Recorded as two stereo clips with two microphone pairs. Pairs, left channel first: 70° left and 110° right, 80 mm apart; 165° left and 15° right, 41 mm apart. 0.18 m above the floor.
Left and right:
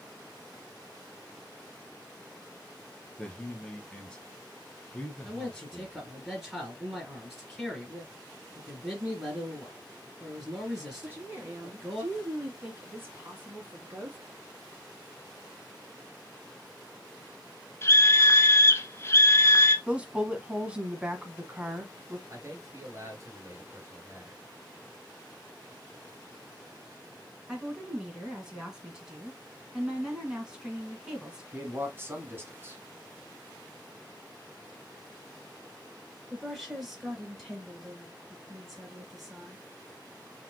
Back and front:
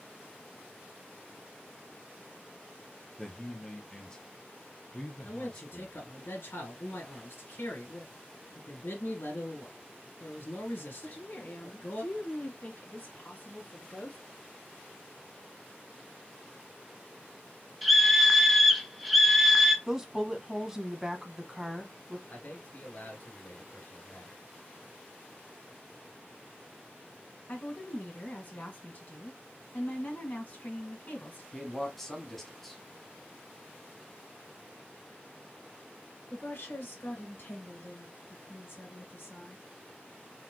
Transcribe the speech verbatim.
that he may answer. Breathe the I want to take up my dead child in my arms to carry it with. If they bid me let it away. There was no resistance. Miriam, do you really think it is possible for ghosts? Those bullet holes in the back of the car. Look, I think to be allowed to know the personal matter. I've ordered a meter as you asked me to do, and my men are now stringing the cables. He had walked some distance. The brushes got entangled in it, he said with a sigh.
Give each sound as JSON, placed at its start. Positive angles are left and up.
{"t": 3.2, "sound": "a man speaking", "azimuth_deg": 130, "distance_m": 1.1}
{"t": 5.2, "sound": "a man speaking", "azimuth_deg": 165, "distance_m": 3.0}
{"t": 11.0, "sound": "a woman speaking", "azimuth_deg": -165, "distance_m": 2.5}
{"t": 17.8, "sound": "a scream", "azimuth_deg": 80, "distance_m": 1.2}
{"t": 19.9, "sound": "a woman speaking", "azimuth_deg": -75, "distance_m": 1.0}
{"t": 22.3, "sound": "a man speaking", "azimuth_deg": -160, "distance_m": 2.5}
{"t": 27.5, "sound": "a woman speaking", "azimuth_deg": 175, "distance_m": 2.0}
{"t": 31.5, "sound": "a man speaking", "azimuth_deg": -120, "distance_m": 1.5}
{"t": 36.3, "sound": "a woman speaking", "azimuth_deg": 160, "distance_m": 3.0}